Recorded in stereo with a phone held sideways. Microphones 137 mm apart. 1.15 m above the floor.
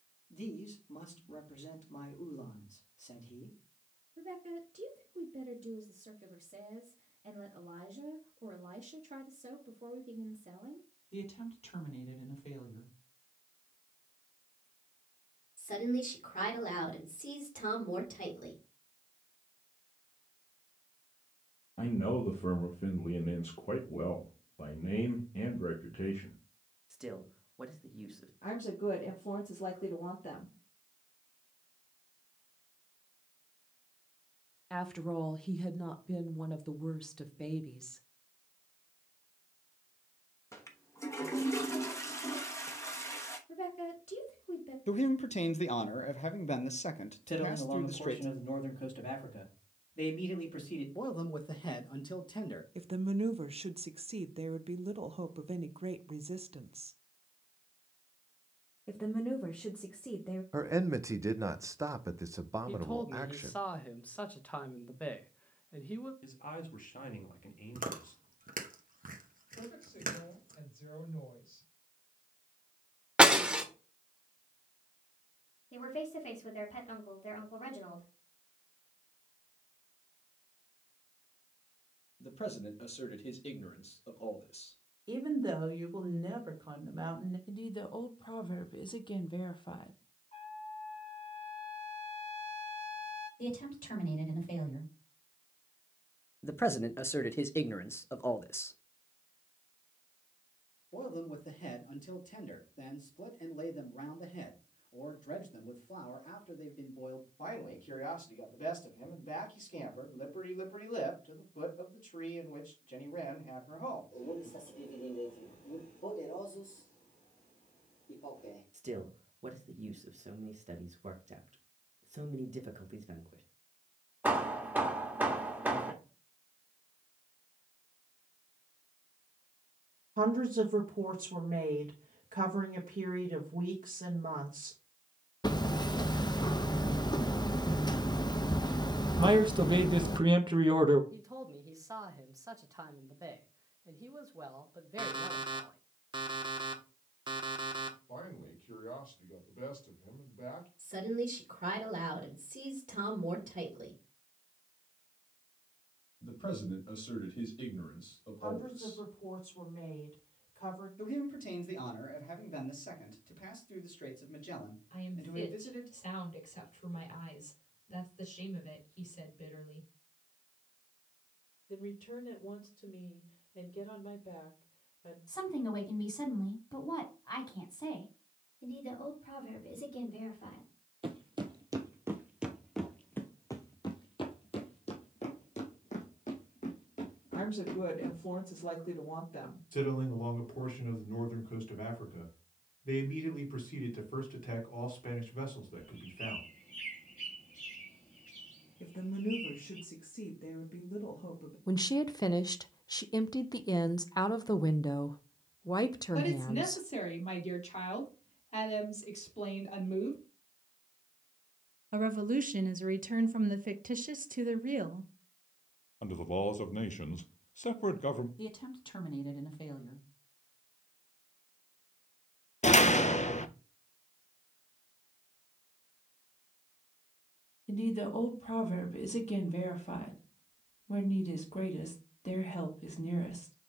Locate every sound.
0.3 s a man speaking: 60° left (ahead or behind), 2.5 m
4.2 s a woman speaking: 55° right (ahead or behind), 1.8 m
11.1 s a woman speaking: 50° left (ahead or behind), 2.5 m
15.6 s a woman speaking: 75° left (ahead or behind), 3 m
21.8 s a man speaking: 50° left (ahead or behind), 1.2 m
26.9 s a man speaking: 5° right (ahead or behind), 1.4 m
28.4 s a woman speaking: 65° left (ahead or behind), 1.4 m
34.7 s a woman speaking: 5° left (ahead or behind), 1.1 m
40.5 s a toilet flushing: 20° left (ahead or behind), 1.1 m
43.5 s a woman speaking: 55° left (ahead or behind), 3 m
44.9 s a man speaking: 55° left (ahead or behind), 0.8 m
47.3 s a man speaking: 70° left (ahead or behind), 2.5 m
51.0 s a man speaking: 35° left (ahead or behind), 1.1 m
52.8 s a woman speaking: 45° right (ahead or behind), 0.7 m
58.9 s a woman speaking: 10° left (ahead or behind), 1.1 m
60.5 s a man speaking: 20° right (ahead or behind), 0.6 m
62.7 s a man speaking: 10° left (ahead or behind), 1.0 m
66.2 s a man speaking: 75° left (ahead or behind), 1.6 m
67.8 s chewing: 85° right, 1.1 m
69.5 s a woman speaking: 90° left, 4 m
73.2 s breaking glass: 5° right (ahead or behind), 1.1 m
75.7 s a woman speaking: 60° left (ahead or behind), 2.5 m
82.2 s a man speaking: 50° left (ahead or behind), 1.6 m
85.1 s a woman speaking: 30° right (ahead or behind), 1.6 m
87.5 s a woman speaking: 35° left (ahead or behind), 0.8 m
90.3 s a trumpet: 55° left (ahead or behind), 3 m
93.4 s a woman speaking: 85° left, 4.5 m
96.4 s a man speaking: 20° left (ahead or behind), 0.6 m
100.9 s a man speaking: 65° left (ahead or behind), 2 m
107.4 s a man speaking: 75° left (ahead or behind), 3.5 m
114.1 s a man speaking: 70° left (ahead or behind), 2 m
118.7 s a man speaking: 60° right (ahead or behind), 1.3 m
124.2 s hammering: 15° right (ahead or behind), 1.4 m
130.2 s a woman speaking: 80° right, 1.4 m
135.4 s hammering: 30° left (ahead or behind), 0.6 m
139.2 s a man speaking: 35° right (ahead or behind), 1.2 m
141.1 s a man speaking: 25° right (ahead or behind), 1.4 m
145.0 s an alarm clock: 35° right (ahead or behind), 1.0 m
148.1 s a man speaking: 80° left, 3 m
150.8 s a woman speaking: 65° right (ahead or behind), 1.9 m
156.2 s a man speaking: 45° left (ahead or behind), 2 m
158.4 s a woman speaking: 80° left, 4.5 m
161.0 s a man speaking: 75° left (ahead or behind), 3 m
164.9 s a woman speaking: 70° left (ahead or behind), 4.5 m
171.7 s a woman speaking: 80° left, 4 m
175.3 s a woman speaking: 35° left (ahead or behind), 2.5 m
178.6 s a woman speaking: 80° left, 4 m
181.0 s footsteps: 40° right (ahead or behind), 1.5 m; by 188.2 s 70° left (ahead or behind), 3.5 m
187.3 s a woman speaking: 75° left (ahead or behind), 3.5 m
189.7 s a man speaking: 80° left, 3 m
195.7 s a bird: 65° left (ahead or behind), 3 m
198.8 s a woman speaking: 85° left, 1.4 m
201.7 s a woman speaking: 30° left (ahead or behind), 0.6 m
206.1 s a woman speaking: 55° left (ahead or behind), 2 m
211.9 s a woman speaking: 75° right (ahead or behind), 0.7 m
216.0 s a man speaking: 65° left (ahead or behind), 0.8 m
218.4 s a woman speaking: 35° left (ahead or behind), 1.4 m
222.6 s a door slam: 60° left (ahead or behind), 0.5 m
227.7 s a woman speaking: 55° left (ahead or behind), 2 m